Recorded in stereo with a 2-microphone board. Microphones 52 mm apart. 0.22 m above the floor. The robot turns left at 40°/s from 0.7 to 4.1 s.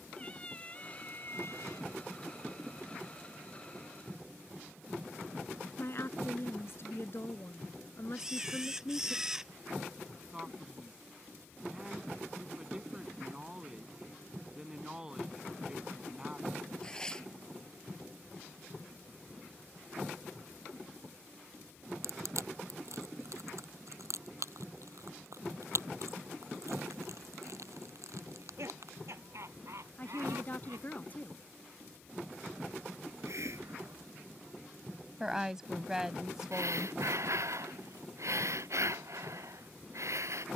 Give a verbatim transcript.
My afternoon is to be a dull one, unless you permit me to... Socrates, man is a different knowledge than the knowledge of different matter. I hear you adopted a girl, too. Her eyes were red and swollen.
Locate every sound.
0.2 s a cat meowing: 155° left; by 1.9 s 105° left
5.8 s a woman speaking: 50° left (ahead or behind)
8.2 s a camera shutter: 10° right (ahead or behind)
10.3 s a man speaking: 15° right (ahead or behind)
16.8 s tearing paper: 15° left (ahead or behind)
22.0 s crushing: 75° right (ahead or behind)
28.3 s laughter: 60° right (ahead or behind)
30.0 s a woman speaking: 35° left (ahead or behind)
33.0 s a hiss: 65° right (ahead or behind)
35.2 s a woman speaking: 10° right (ahead or behind)
36.5 s breathing: 70° right (ahead or behind)